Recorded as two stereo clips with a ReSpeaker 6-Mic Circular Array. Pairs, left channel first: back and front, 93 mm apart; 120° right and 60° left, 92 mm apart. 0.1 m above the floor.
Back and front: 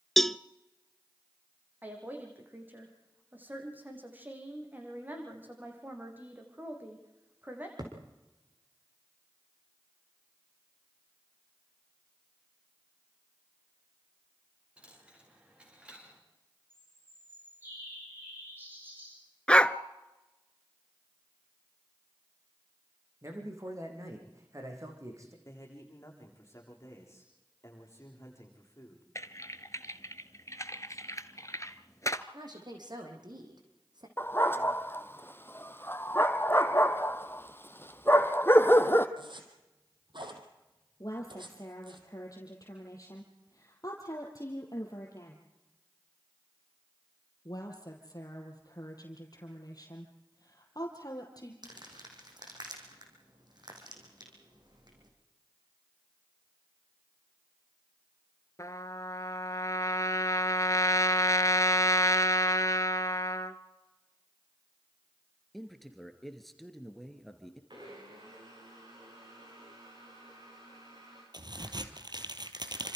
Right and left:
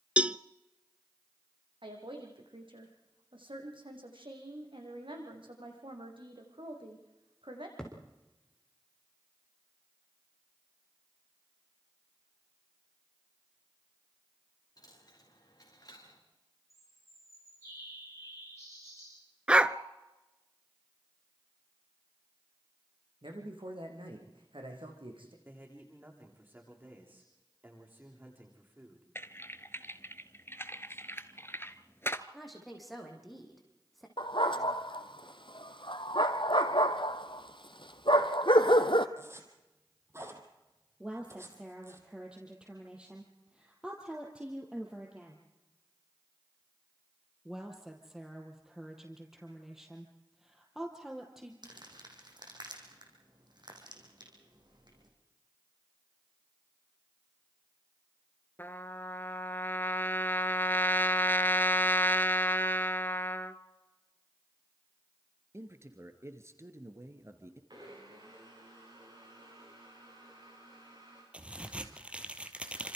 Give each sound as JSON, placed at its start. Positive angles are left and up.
{"t": 0.2, "sound": "a cowbell", "azimuth_deg": 100, "distance_m": 0.5}
{"t": 1.8, "sound": "a woman speaking", "azimuth_deg": 70, "distance_m": 5.5}
{"t": 7.8, "sound": "a thud", "azimuth_deg": -40, "distance_m": 6.0}
{"t": 14.8, "sound": "a dropped coin", "azimuth_deg": -75, "distance_m": 5.5}
{"t": 16.7, "sound": "a bird", "azimuth_deg": -65, "distance_m": 8.5}
{"t": 19.5, "sound": "a dog barking", "azimuth_deg": 120, "distance_m": 0.6}
{"t": 23.2, "sound": "a man speaking", "azimuth_deg": 50, "distance_m": 6.0}
{"t": 25.4, "sound": "a man speaking", "azimuth_deg": 125, "distance_m": 7.5}
{"t": 29.1, "sound": "typing on a keyboard", "azimuth_deg": -165, "distance_m": 1.0}
{"t": 32.3, "sound": "a woman speaking", "azimuth_deg": -30, "distance_m": 5.0}
{"t": 34.2, "sound": "a dog barking", "azimuth_deg": -115, "distance_m": 1.4}
{"t": 39.2, "sound": "a zipper", "azimuth_deg": 5, "distance_m": 3.5}
{"t": 41.0, "sound": "a woman speaking", "azimuth_deg": 140, "distance_m": 3.0}
{"t": 47.5, "sound": "a woman speaking", "azimuth_deg": 145, "distance_m": 4.0}
{"t": 51.6, "sound": "crumpling", "azimuth_deg": 30, "distance_m": 5.5}
{"t": 58.6, "sound": "a trumpet", "azimuth_deg": -170, "distance_m": 1.0}
{"t": 65.5, "sound": "a man speaking", "azimuth_deg": 95, "distance_m": 2.0}
{"t": 67.7, "sound": "a blender", "azimuth_deg": 25, "distance_m": 10.0}
{"t": 71.3, "sound": "a crack", "azimuth_deg": -15, "distance_m": 1.8}